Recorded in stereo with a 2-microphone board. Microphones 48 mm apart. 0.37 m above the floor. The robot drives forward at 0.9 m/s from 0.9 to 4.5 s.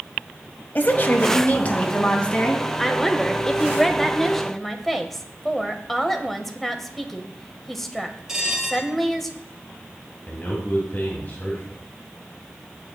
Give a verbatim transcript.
Is it true that you came to meet the monastery? I wonder if you've read that notion in my face, for, all at once, without speaking, he struck. Suddenly his... And no good thing is hurtful.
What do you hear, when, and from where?
0.8 s a woman speaking: 45° left (ahead or behind), 1.8 m; by 2.7 s 25° left (ahead or behind), 3 m
2.8 s a woman speaking: 5° left (ahead or behind), 0.9 m
8.3 s a bell: 15° right (ahead or behind), 1.8 m
10.3 s a man speaking: 40° left (ahead or behind), 3 m